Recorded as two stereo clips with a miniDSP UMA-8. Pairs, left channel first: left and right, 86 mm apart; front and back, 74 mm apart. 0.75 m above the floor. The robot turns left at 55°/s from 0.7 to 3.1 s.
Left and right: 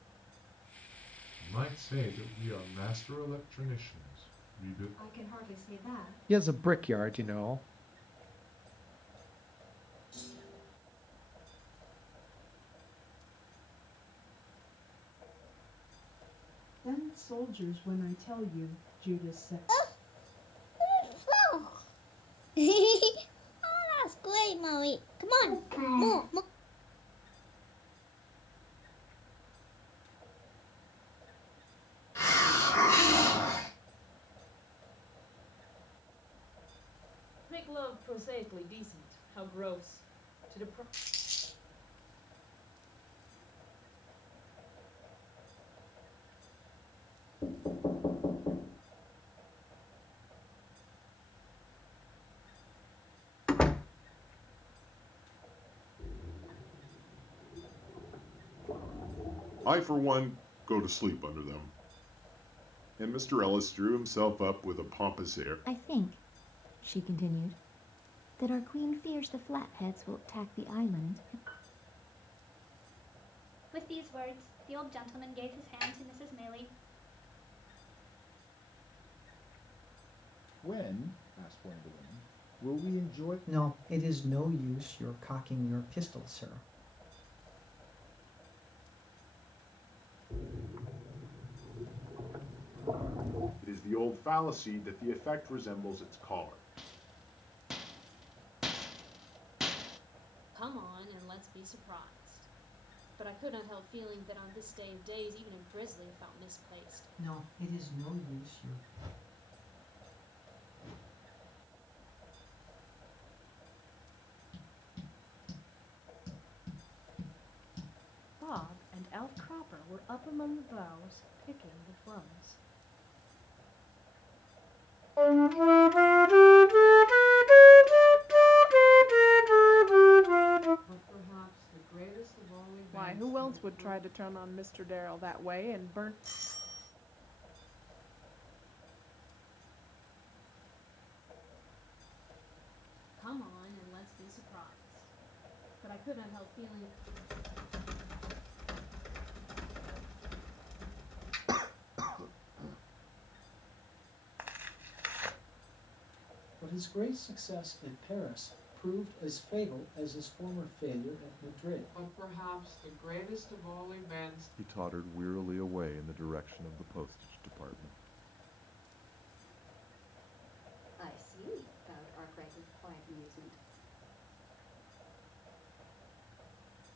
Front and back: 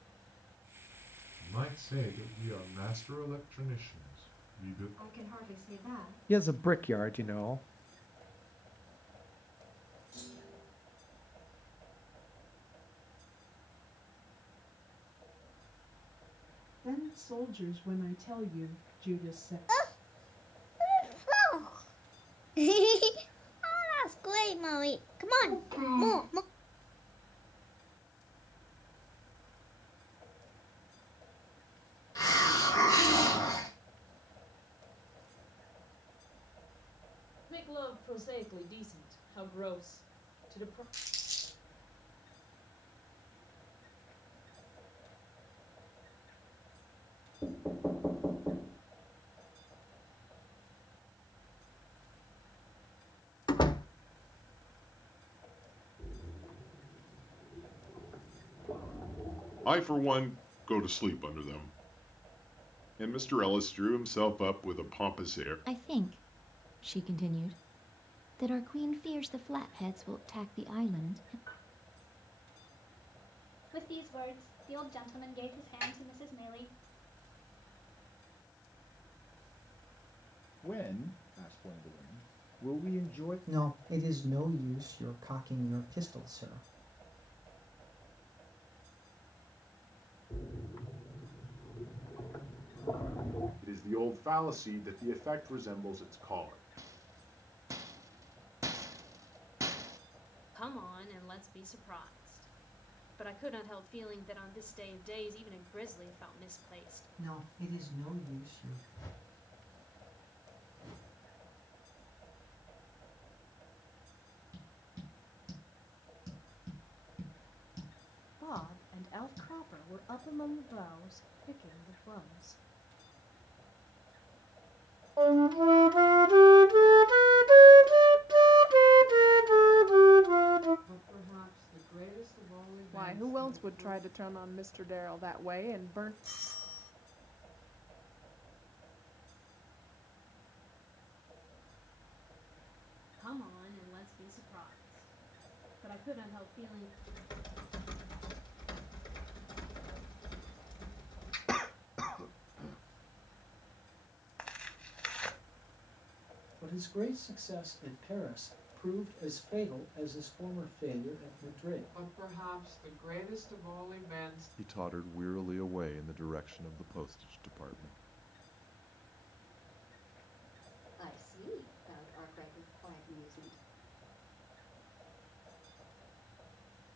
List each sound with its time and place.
1.4 s a man speaking: 150° right, 6.5 m; by 4.9 s 115° left, 6.5 m
5.0 s a woman speaking: 115° left, 6.5 m
6.3 s a man speaking: 30° right, 0.6 m
10.1 s a clunk: 115° left, 5.5 m
16.8 s a woman speaking: 140° left, 7 m
19.7 s a child speaking: 75° left, 0.6 m
25.4 s a child speaking: 140° left, 4 m
32.1 s a hiss: 30° left, 2 m
37.5 s a woman speaking: 20° left, 2.0 m
40.9 s crumpling: 135° left, 4 m
47.4 s knocking: 85° left, 0.8 m
53.5 s a door slam: 10° left, 0.7 m
56.0 s a splash: 70° left, 2.5 m
59.6 s a man speaking: 70° right, 0.9 m
65.7 s a woman speaking: 100° left, 0.6 m
71.5 s a piano: 25° right, 1.3 m
73.7 s a woman speaking: 10° right, 2.5 m
75.8 s a snare drum: 120° left, 5.5 m
80.6 s a man speaking: 60° left, 0.9 m
83.5 s a man speaking: 170° right, 0.9 m
90.3 s a splash: 40° right, 1.6 m
93.6 s a man speaking: 145° left, 1.5 m
96.8 s a rattle: 175° right, 0.7 m
100.5 s a woman speaking: 75° right, 1.1 m
107.2 s a man speaking: 120° left, 8 m
108.9 s a whoosh: 45° right, 2.5 m
110.8 s a whoosh: 135° left, 7 m
114.5 s tapping: 130° left, 6 m
118.4 s a woman speaking: 20° left, 1.0 m
125.2 s a flute: 175° right, 0.6 m
130.9 s a woman speaking: 150° left, 2.5 m
132.9 s a woman speaking: 145° right, 0.5 m
136.2 s a doorbell: 135° left, 5.5 m
143.2 s a woman speaking: 120° left, 1.5 m
147.0 s typing on a keyboard: 5° left, 3 m
151.5 s a cough: 80° right, 0.9 m
154.4 s tearing paper: 55° right, 0.6 m
156.6 s a man speaking: 120° left, 3 m
161.9 s a woman speaking: 125° left, 5.5 m
164.6 s a man speaking: 110° right, 0.5 m
171.0 s a woman speaking: 25° left, 2.5 m